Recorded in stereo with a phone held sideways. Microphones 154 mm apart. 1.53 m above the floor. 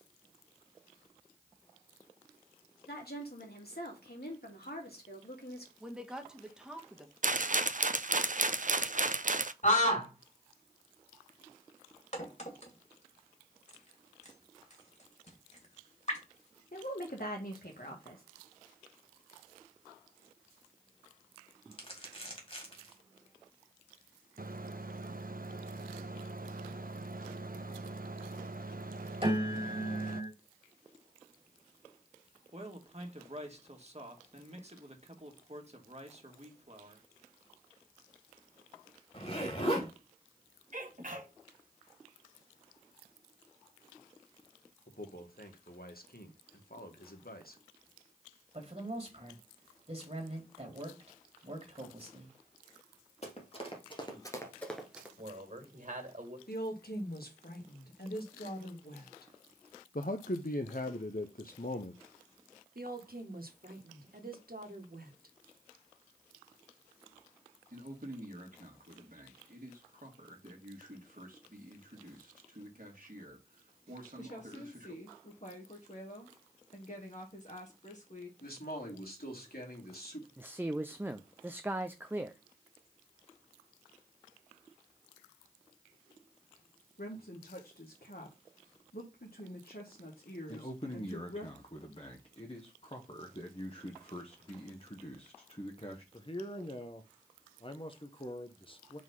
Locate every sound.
2.9 s a woman speaking: 85° left, 2.5 m
5.8 s a woman speaking: 5° right (ahead or behind), 1.3 m
7.2 s a rattle: 55° right (ahead or behind), 0.5 m
9.6 s a scream: 50° left (ahead or behind), 3 m
12.1 s a crack: 45° left (ahead or behind), 2.5 m
16.7 s a woman speaking: 65° left (ahead or behind), 1.3 m
21.7 s crumpling: 40° left (ahead or behind), 2.5 m
24.4 s a microwave: 65° right (ahead or behind), 0.6 m
29.2 s a piano: 35° right (ahead or behind), 2.5 m
32.5 s a man speaking: 45° right (ahead or behind), 1.8 m
39.1 s a zipper: 40° left (ahead or behind), 2 m
40.7 s a sneeze: 55° right (ahead or behind), 2.5 m
44.9 s a man speaking: 75° left (ahead or behind), 1.3 m
48.5 s a man speaking: 45° right (ahead or behind), 2 m
53.2 s running footsteps: 45° left (ahead or behind), 2.5 m; by 55.1 s 10° right (ahead or behind), 1.6 m
55.2 s a man speaking: 50° right (ahead or behind), 2 m
56.5 s a woman speaking: 80° left, 1.9 m
60.0 s a man speaking: 65° left (ahead or behind), 0.6 m
62.8 s a woman speaking: 70° right (ahead or behind), 1.6 m
67.7 s a man speaking: 60° right (ahead or behind), 1.7 m
74.2 s a woman speaking: 50° left (ahead or behind), 1.2 m
78.4 s a man speaking: 75° left (ahead or behind), 2.5 m
80.4 s a man speaking: 15° right (ahead or behind), 0.5 m
87.0 s a woman speaking: 75° left (ahead or behind), 1.5 m
90.5 s a man speaking: 40° left (ahead or behind), 1.0 m
96.1 s a man speaking: 35° left (ahead or behind), 0.7 m